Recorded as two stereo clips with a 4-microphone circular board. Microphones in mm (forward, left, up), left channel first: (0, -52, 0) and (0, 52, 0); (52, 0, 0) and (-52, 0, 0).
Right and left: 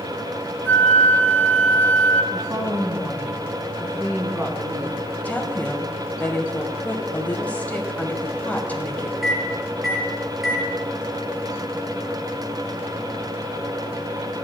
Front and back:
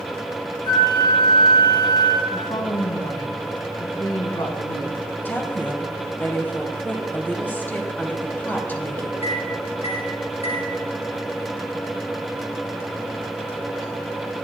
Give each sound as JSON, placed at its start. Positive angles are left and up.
{"t": 0.7, "sound": "a flute", "azimuth_deg": -25, "distance_m": 2.5}
{"t": 2.3, "sound": "a woman speaking", "azimuth_deg": 35, "distance_m": 2.0}
{"t": 5.2, "sound": "a woman speaking", "azimuth_deg": -40, "distance_m": 1.6}
{"t": 9.2, "sound": "a microwave", "azimuth_deg": 5, "distance_m": 3.0}